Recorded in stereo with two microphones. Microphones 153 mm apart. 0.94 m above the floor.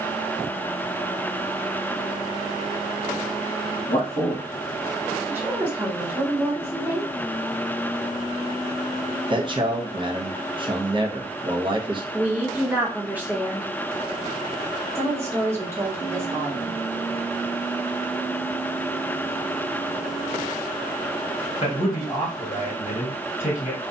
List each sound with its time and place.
3.9 s a man speaking: 45° left (ahead or behind), 1.6 m
5.3 s a woman speaking: 10° right (ahead or behind), 1.7 m
9.3 s a man speaking: 30° right (ahead or behind), 0.5 m
12.1 s a woman speaking: 10° right (ahead or behind), 0.6 m
14.9 s a woman speaking: 15° right (ahead or behind), 0.9 m
21.6 s a man speaking: 40° left (ahead or behind), 1.0 m